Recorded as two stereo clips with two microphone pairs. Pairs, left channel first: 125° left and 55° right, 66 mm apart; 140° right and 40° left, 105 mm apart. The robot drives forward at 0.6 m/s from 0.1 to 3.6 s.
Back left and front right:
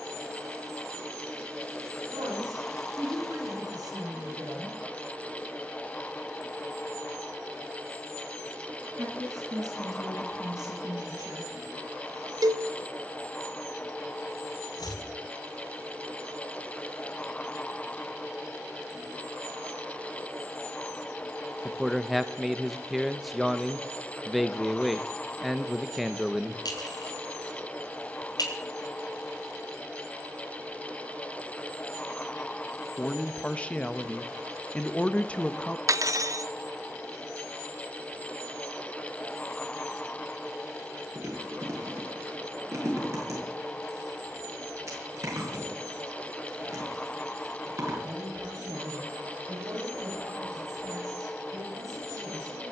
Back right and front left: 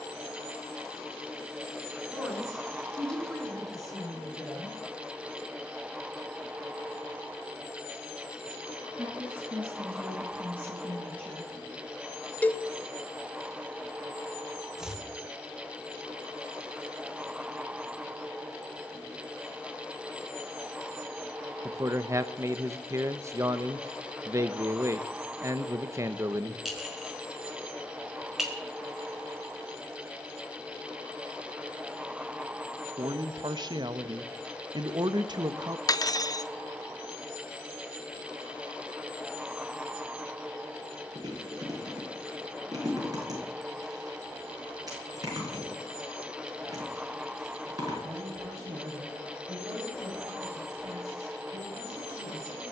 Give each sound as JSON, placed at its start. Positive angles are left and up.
{"t": 2.1, "sound": "a woman speaking", "azimuth_deg": -40, "distance_m": 8.5}
{"t": 9.0, "sound": "a woman speaking", "azimuth_deg": -30, "distance_m": 9.5}
{"t": 12.4, "sound": "a cowbell", "azimuth_deg": -65, "distance_m": 0.9}
{"t": 14.8, "sound": "chopping", "azimuth_deg": 125, "distance_m": 1.4}
{"t": 21.6, "sound": "a man speaking", "azimuth_deg": 40, "distance_m": 0.8}
{"t": 26.6, "sound": "a clink", "azimuth_deg": 130, "distance_m": 5.0}
{"t": 33.0, "sound": "a man speaking", "azimuth_deg": 65, "distance_m": 0.9}
{"t": 35.9, "sound": "cutlery clinking", "azimuth_deg": -85, "distance_m": 0.7}
{"t": 41.1, "sound": "chewing", "azimuth_deg": -15, "distance_m": 6.5}
{"t": 48.0, "sound": "a man speaking", "azimuth_deg": -15, "distance_m": 7.0}